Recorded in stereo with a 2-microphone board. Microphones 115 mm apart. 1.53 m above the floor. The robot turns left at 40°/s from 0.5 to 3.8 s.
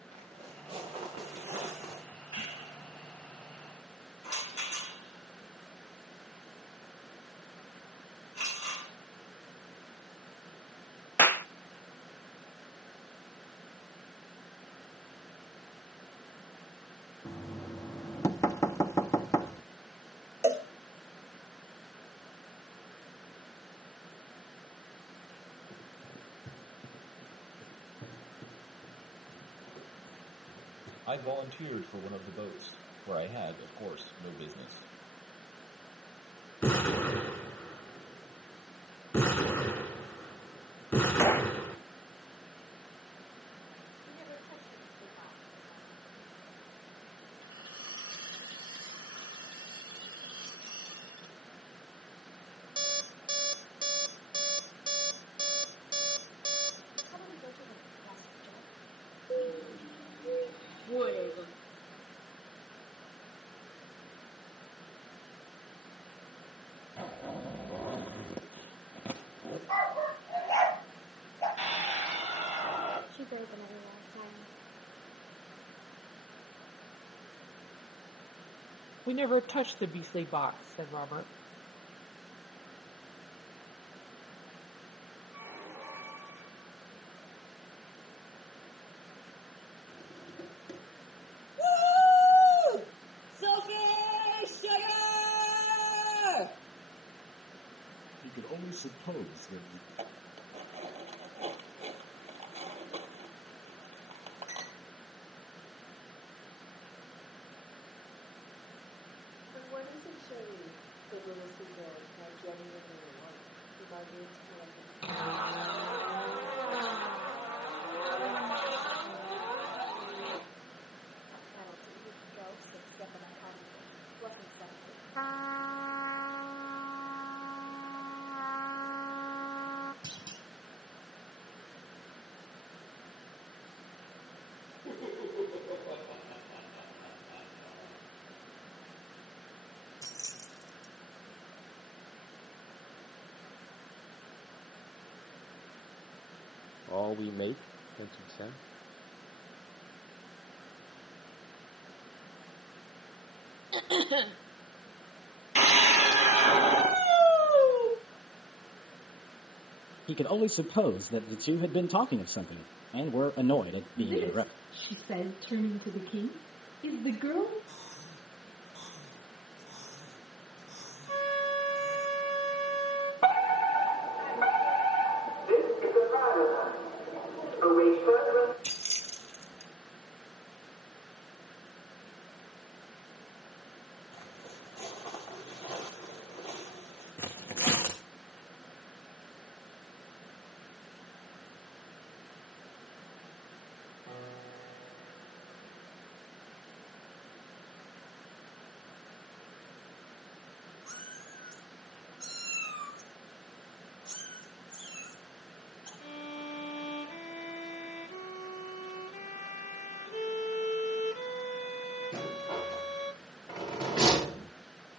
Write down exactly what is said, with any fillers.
I volunteered for one of the boats, where I had, of course, no business. 뭐예요, 이건? She broke another last time. We never touched the beastly box, said Robert. You could only suppose that... And why doesn't Sherry, the little seagull, have genuinely like the margins penalty, you can go six, seven, I can't even. Wasn't accepted. All we make, answered Sam. He could only suppose that the two had been talking of something, and were annoyed at being this, interrupted. She said, turning to the king, is the girl...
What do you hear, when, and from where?
0.1 s footsteps: 70° right (ahead or behind), 7.5 m; by 2.0 s centre (ahead or behind), 8 m
2.1 s a clap: 30° left (ahead or behind), 9 m; by 3.7 s 85° left, 9 m
4.2 s a rattle: 85° left, 8 m
11.2 s a clap: 15° left (ahead or behind), 0.6 m
17.2 s knocking: 30° left (ahead or behind), 0.7 m
20.4 s a cowbell: 25° right (ahead or behind), 1.4 m
25.7 s running footsteps: 45° left (ahead or behind), 5 m; by 31.0 s 55° left (ahead or behind), 7.5 m
31.1 s a man speaking: 75° right (ahead or behind), 1.4 m
36.6 s an explosion: 25° left (ahead or behind), 1.9 m
41.2 s a gunshot: 20° left (ahead or behind), 0.6 m
44.1 s a woman speaking: 85° left, 8 m
47.4 s cutlery clinking: 45° left (ahead or behind), 2.5 m
52.8 s an alarm clock: 40° right (ahead or behind), 1.2 m
57.1 s a woman speaking: 60° left (ahead or behind), 3.5 m
59.3 s a bird: 45° left (ahead or behind), 1.3 m
60.9 s a woman speaking: 60° left (ahead or behind), 2.5 m
67.0 s a zipper: 10° left (ahead or behind), 1.9 m
69.7 s a dog barking: 25° left (ahead or behind), 7 m
71.6 s a scream: 70° left (ahead or behind), 9.5 m
73.1 s a woman speaking: 85° right, 1.0 m
79.1 s a woman speaking: 60° left (ahead or behind), 1.0 m
85.3 s a squeak: 20° right (ahead or behind), 0.7 m
89.9 s tapping: 35° left (ahead or behind), 4.5 m
91.6 s a shout: 70° left (ahead or behind), 1.4 m
98.2 s a man speaking: 70° left (ahead or behind), 1.5 m
99.9 s dishes clattering: 65° right (ahead or behind), 1.5 m
104.5 s a clink: 70° left (ahead or behind), 2 m
109.5 s a woman speaking: 30° left (ahead or behind), 5 m
115.0 s a zipper: 55° left (ahead or behind), 4 m
121.3 s a woman speaking: 70° left (ahead or behind), 5 m
125.2 s a trumpet: 30° left (ahead or behind), 0.6 m
130.0 s a clunk: 35° right (ahead or behind), 0.8 m
134.8 s laughter: 90° left, 8.5 m
140.0 s keys jangling: 25° left (ahead or behind), 0.7 m
146.9 s a man speaking: 40° left (ahead or behind), 0.5 m
153.7 s throat clearing: 45° right (ahead or behind), 0.7 m
155.6 s a scream: 75° left (ahead or behind), 3 m
160.1 s a man speaking: 55° left (ahead or behind), 0.6 m
164.0 s a woman speaking: 45° left (ahead or behind), 3 m
167.7 s cutlery clinking: 75° left (ahead or behind), 10 m
171.1 s a flute: 60° left (ahead or behind), 2.5 m
173.2 s a fire alarm: 65° left (ahead or behind), 3 m
178.6 s keys jangling: 60° right (ahead or behind), 1.1 m
184.1 s footsteps: 60° left (ahead or behind), 4 m; by 187.1 s 75° left (ahead or behind), 7.5 m
187.2 s tearing paper: 15° left (ahead or behind), 1.7 m
194.1 s a piano: 35° left (ahead or behind), 5.5 m
200.9 s a cat meowing: 45° left (ahead or behind), 4.5 m
206.0 s a violin: 85° left, 1.0 m
212.1 s a rattle: 45° left (ahead or behind), 6.5 m